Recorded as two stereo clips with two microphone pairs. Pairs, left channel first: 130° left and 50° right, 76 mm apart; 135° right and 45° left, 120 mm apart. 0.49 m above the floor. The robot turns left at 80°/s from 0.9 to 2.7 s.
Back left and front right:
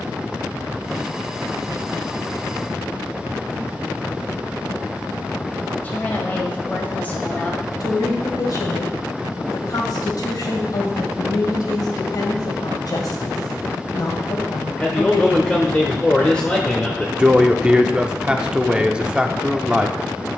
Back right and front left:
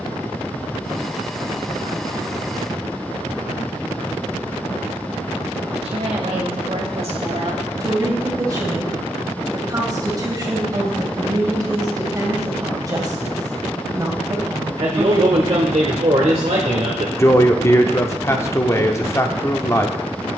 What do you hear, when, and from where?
5.8 s a woman speaking: 65° left, 2 m
7.8 s a woman speaking: 100° left, 2.5 m
14.8 s a man speaking: 60° left, 1.2 m
17.2 s a man speaking: 110° right, 0.7 m